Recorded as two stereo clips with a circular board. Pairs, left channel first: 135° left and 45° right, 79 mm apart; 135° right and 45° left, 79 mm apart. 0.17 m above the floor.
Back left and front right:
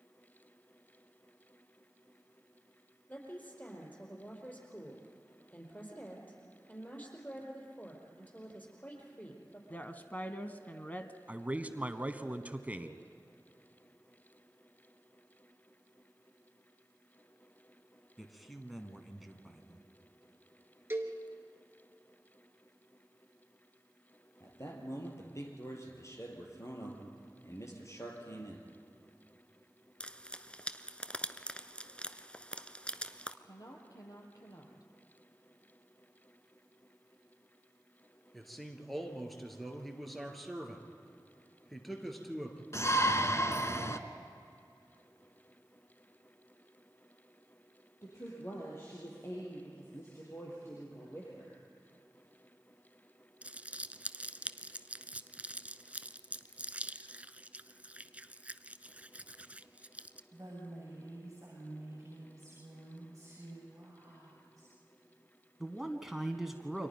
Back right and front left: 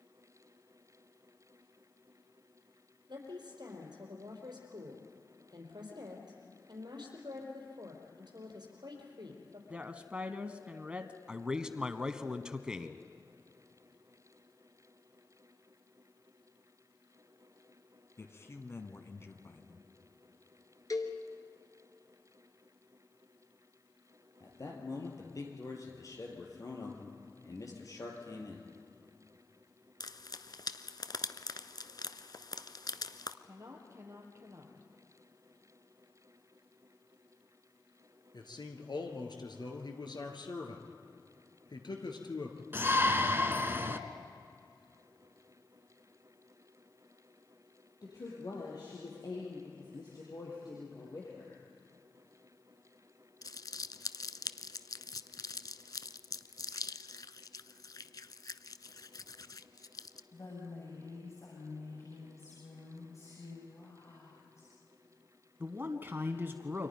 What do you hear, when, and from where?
3.1 s a woman speaking: 70° left, 4.5 m
9.7 s a woman speaking: 100° left, 1.1 m
11.3 s a man speaking: 20° right, 1.0 m
18.2 s a man speaking: 135° right, 2.0 m
20.9 s a cowbell: 100° right, 2 m
24.4 s a man speaking: 175° right, 4.5 m
30.0 s frying: 150° right, 0.8 m
33.4 s a woman speaking: 100° left, 4.5 m
38.3 s a man speaking: 135° right, 3.5 m
42.7 s a shout: 95° left, 1.5 m
48.0 s a woman speaking: 170° right, 4.5 m
53.4 s crumpling: 115° right, 0.7 m
60.3 s a woman speaking: 90° right, 8 m
65.6 s a man speaking: 35° left, 1.2 m